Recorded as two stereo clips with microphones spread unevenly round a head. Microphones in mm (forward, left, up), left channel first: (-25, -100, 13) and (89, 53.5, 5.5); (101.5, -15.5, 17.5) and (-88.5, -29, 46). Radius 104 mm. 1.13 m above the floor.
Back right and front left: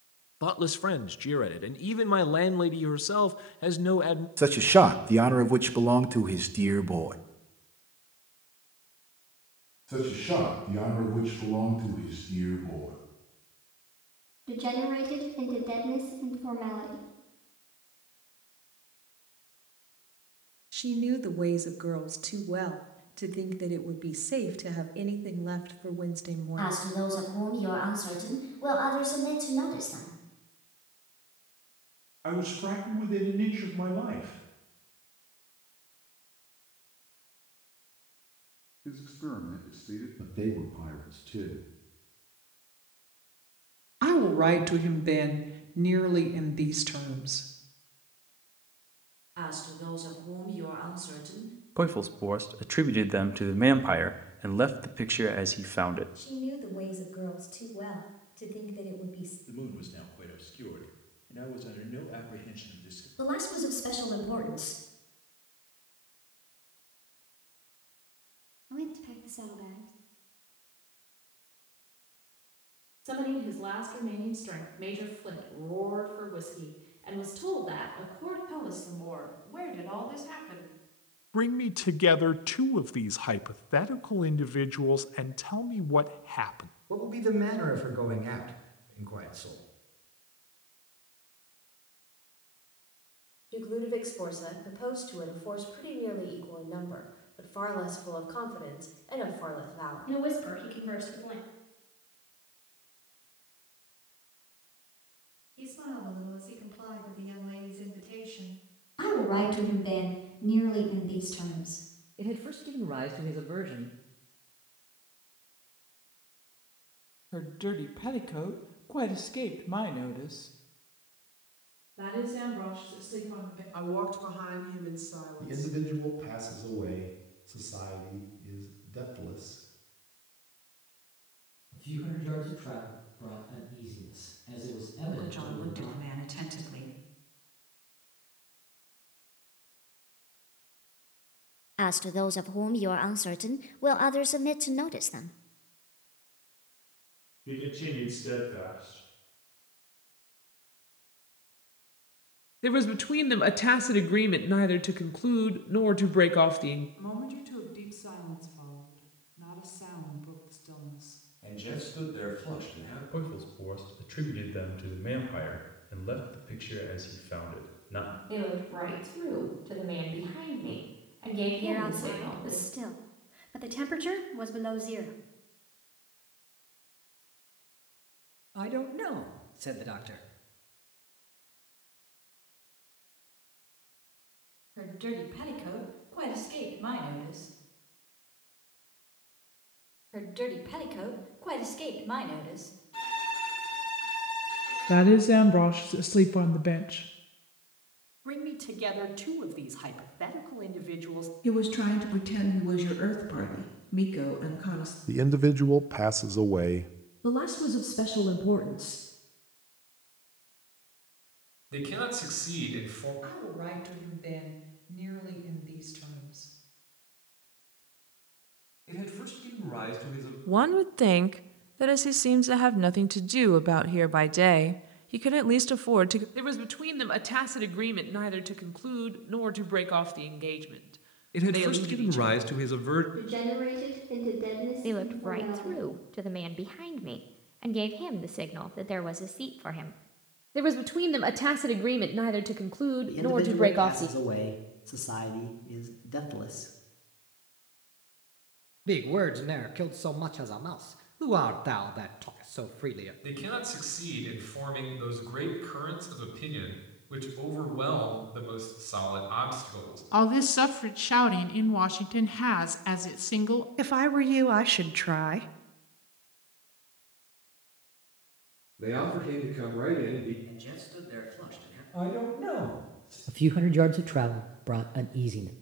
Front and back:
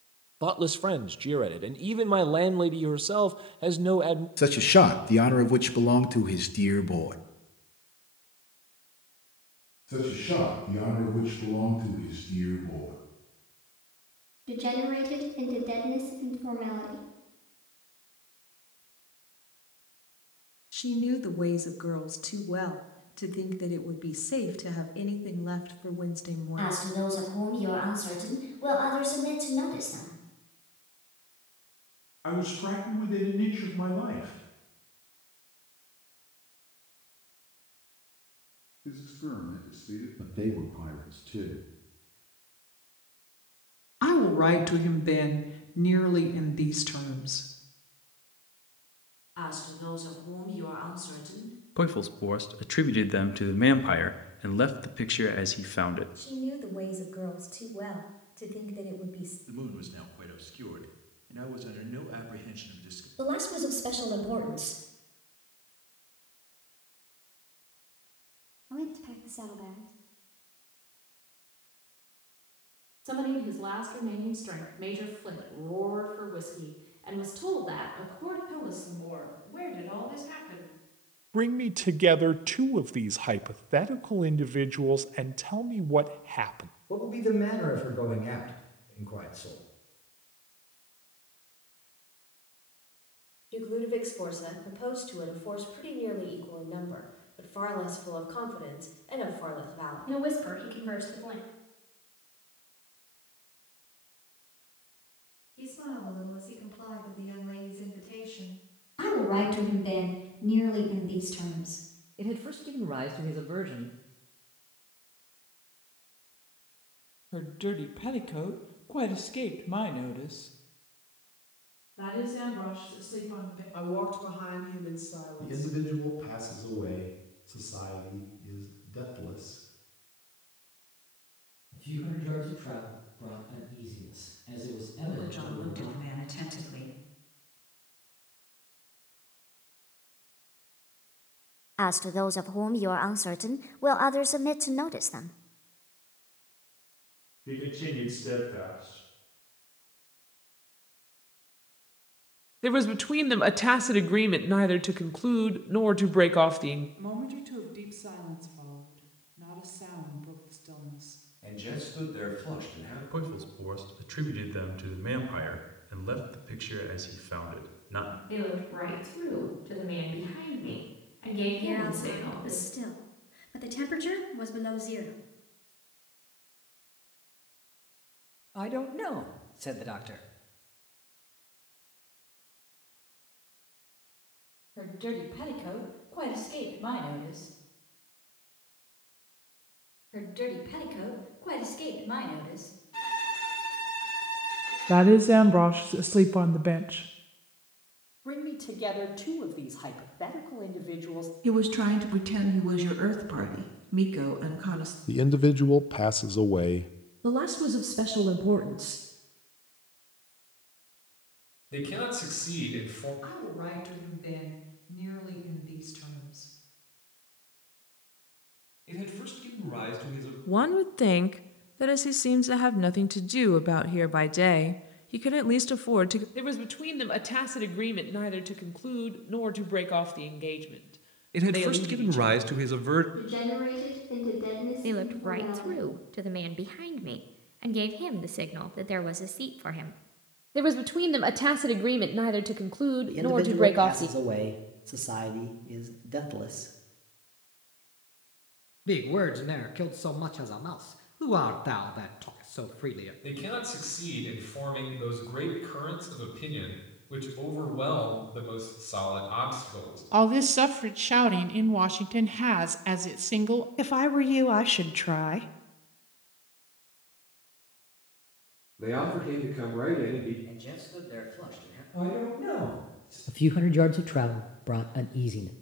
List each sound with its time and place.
0.4 s a man speaking: 110° right, 0.6 m
4.4 s a man speaking: 25° right, 1.2 m
9.9 s a man speaking: 40° right, 6 m
14.5 s a woman speaking: 130° left, 7.5 m
20.7 s a woman speaking: 20° left, 1.9 m
26.6 s a woman speaking: 55° right, 6.5 m
32.2 s a man speaking: 15° left, 3 m
38.9 s a man speaking: 45° right, 2.5 m
40.2 s a man speaking: 120° left, 1.8 m
44.0 s a woman speaking: 20° left, 2.5 m
49.4 s a woman speaking: 20° left, 4.5 m
51.8 s a man speaking: 25° right, 1.1 m
56.1 s a woman speaking: 75° right, 4.5 m
59.5 s a man speaking: straight behind, 3 m
63.2 s a woman speaking: 120° right, 4.5 m
68.7 s a woman speaking: 105° left, 3.5 m
73.0 s a woman speaking: 115° left, 3.5 m
78.5 s a woman speaking: 40° right, 10 m
81.3 s a man speaking: 125° right, 0.6 m
86.9 s a man speaking: 60° left, 3.5 m
93.5 s a woman speaking: 60° right, 5 m
100.1 s a woman speaking: 75° right, 9.5 m
105.6 s a woman speaking: 45° left, 5.5 m
109.0 s a woman speaking: 60° right, 8.5 m
112.2 s a man speaking: 120° left, 1.4 m
117.3 s a woman speaking: 55° right, 1.4 m
122.0 s a woman speaking: 25° left, 4.5 m
123.7 s a woman speaking: 60° left, 4.5 m
125.4 s a man speaking: 30° left, 6 m
131.7 s a man speaking: 60° right, 8 m
135.1 s a woman speaking: 55° left, 7.5 m
141.8 s a woman speaking: 75° right, 0.6 m
147.5 s a man speaking: 70° right, 9 m
152.6 s a woman speaking: 85° right, 0.8 m
157.0 s a woman speaking: 135° right, 3 m
161.4 s a man speaking: 65° right, 8 m
163.1 s a man speaking: straight behind, 3.5 m
168.3 s a woman speaking: 20° right, 8.5 m
171.6 s a woman speaking: 30° right, 3 m
178.6 s a man speaking: 90° left, 2 m
184.8 s a woman speaking: 75° left, 6.5 m
190.1 s a woman speaking: 35° right, 5 m
192.9 s a violin: 65° right, 10 m
194.9 s a woman speaking: 95° right, 0.7 m
198.2 s a man speaking: 75° left, 2.5 m
201.4 s a woman speaking: 170° right, 2 m
205.1 s a man speaking: 10° right, 0.7 m
207.2 s a woman speaking: 150° right, 1.3 m
211.7 s a man speaking: 60° left, 4.5 m
213.2 s a woman speaking: 15° left, 6.5 m
218.9 s a man speaking: 50° right, 7.5 m
220.5 s a woman speaking: 40° left, 0.5 m
226.3 s a woman speaking: 60° left, 1.2 m
231.3 s a man speaking: 145° right, 1.2 m
233.2 s a woman speaking: 20° left, 4 m
234.8 s a woman speaking: 140° left, 1.0 m
240.6 s a woman speaking: 115° left, 0.6 m
243.1 s a man speaking: 130° right, 2.5 m
248.9 s a man speaking: 25° left, 1.0 m
253.2 s a man speaking: 65° left, 5.5 m
260.1 s a woman speaking: 120° right, 1.1 m
263.8 s a woman speaking: 45° left, 0.9 m
268.8 s a man speaking: 95° left, 4 m
270.4 s a man speaking: 75° left, 6 m
271.9 s a man speaking: 40° right, 5.5 m
273.3 s a man speaking: 20° left, 0.8 m